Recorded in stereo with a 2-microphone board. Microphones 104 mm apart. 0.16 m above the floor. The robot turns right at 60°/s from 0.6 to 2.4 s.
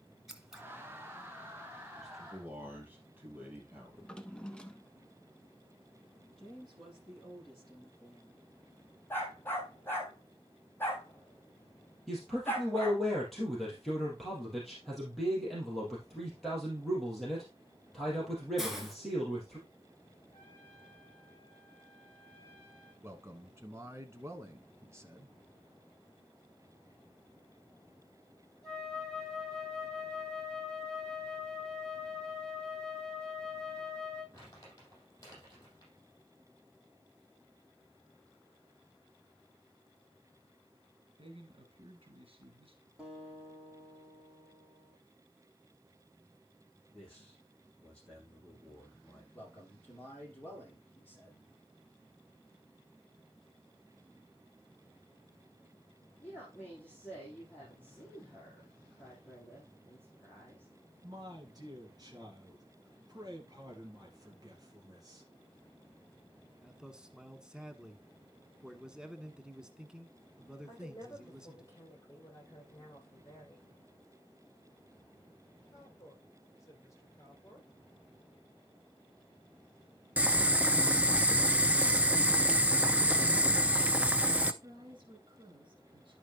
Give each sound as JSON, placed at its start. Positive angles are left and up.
{"t": 0.3, "sound": "scissors", "side_deg": -5, "distance_m": 1.6}
{"t": 2.0, "sound": "a man speaking", "side_deg": 5, "distance_m": 4.0}
{"t": 4.0, "sound": "a drawer", "side_deg": 10, "distance_m": 0.8}
{"t": 6.4, "sound": "a woman speaking", "side_deg": 5, "distance_m": 6.0}
{"t": 9.1, "sound": "a dog barking", "side_deg": 20, "distance_m": 2.0}
{"t": 12.1, "sound": "a man speaking", "side_deg": 0, "distance_m": 4.0}
{"t": 18.6, "sound": "a hiss", "side_deg": -5, "distance_m": 2.5}
{"t": 20.3, "sound": "a trumpet", "side_deg": 30, "distance_m": 8.0}
{"t": 23.0, "sound": "a man speaking", "side_deg": -25, "distance_m": 1.2}
{"t": 28.6, "sound": "a flute", "side_deg": 5, "distance_m": 4.0}
{"t": 34.3, "sound": "crumpling", "side_deg": 35, "distance_m": 6.0}
{"t": 41.2, "sound": "a man speaking", "side_deg": -60, "distance_m": 2.0}
{"t": 43.0, "sound": "a guitar", "side_deg": -10, "distance_m": 5.0}
{"t": 46.9, "sound": "a man speaking", "side_deg": 10, "distance_m": 6.0}
{"t": 49.4, "sound": "a man speaking", "side_deg": 15, "distance_m": 6.0}
{"t": 56.2, "sound": "a woman speaking", "side_deg": 15, "distance_m": 4.5}
{"t": 61.0, "sound": "a man speaking", "side_deg": -40, "distance_m": 2.5}
{"t": 66.6, "sound": "a man speaking", "side_deg": -5, "distance_m": 1.2}
{"t": 70.7, "sound": "a woman speaking", "side_deg": 30, "distance_m": 5.0}
{"t": 75.7, "sound": "a woman speaking", "side_deg": 30, "distance_m": 3.5}
{"t": 80.2, "sound": "boiling", "side_deg": -15, "distance_m": 0.6}
{"t": 84.6, "sound": "a woman speaking", "side_deg": -45, "distance_m": 2.0}